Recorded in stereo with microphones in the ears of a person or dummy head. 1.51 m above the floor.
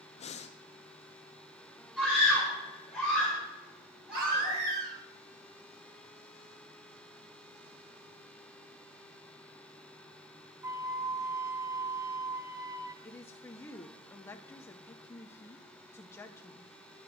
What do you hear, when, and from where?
0.2 s breathing: 40° left (ahead or behind), 0.6 m
2.0 s a scream: 5° left (ahead or behind), 3.5 m
4.1 s a baby crying: 65° right (ahead or behind), 6.5 m
10.6 s a flute: 10° right (ahead or behind), 1.2 m
13.0 s a woman speaking: 20° left (ahead or behind), 0.7 m